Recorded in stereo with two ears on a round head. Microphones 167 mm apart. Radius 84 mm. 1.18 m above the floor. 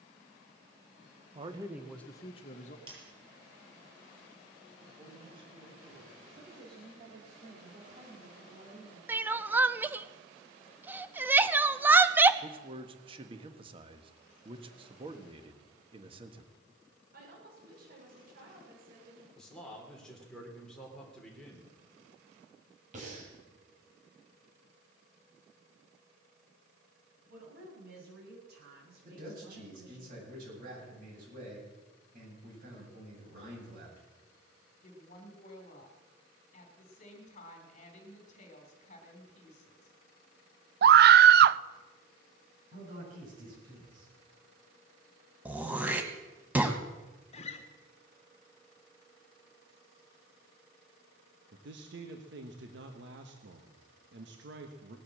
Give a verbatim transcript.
Hard-hitting was the feature of his art. They don't love me. They don't love me. Which words should be emphasized, which subordinated in a sentence? I almost wish I was a child, I said to him. The Slav is just girding himself up to begin. What a little misery at times. The Dutch cheese inside which a rat had made his way, and we found only the rind left. Give one boil up, at the same time adding the tails cut in pieces. How dark is this place? But this state of things did not last long, and strife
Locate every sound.
1.4 s a man speaking: 30° right (ahead or behind), 1.4 m; by 2.8 s 50° left (ahead or behind), 1.7 m
2.9 s breaking glass: 30° right (ahead or behind), 7.5 m
5.0 s a man speaking: 30° right (ahead or behind), 6.5 m
6.3 s a woman speaking: 35° right (ahead or behind), 3 m
9.1 s crying: 10° right (ahead or behind), 0.6 m
12.4 s a man speaking: 30° right (ahead or behind), 1.3 m
17.1 s a woman speaking: 55° right (ahead or behind), 6.5 m
19.4 s a man speaking: 5° left (ahead or behind), 3 m
22.9 s breathing: 45° right (ahead or behind), 5.5 m
27.3 s a woman speaking: 60° right (ahead or behind), 8 m
29.1 s a man speaking: 50° right (ahead or behind), 9.5 m
34.8 s a woman speaking: 40° left (ahead or behind), 3.5 m
40.8 s a scream: 60° right (ahead or behind), 0.6 m
42.7 s a man speaking: 50° right (ahead or behind), 8 m
45.5 s throat clearing: 10° right (ahead or behind), 1.5 m
47.3 s a guitar: 35° left (ahead or behind), 1.2 m
51.5 s a man speaking: 70° right (ahead or behind), 1.4 m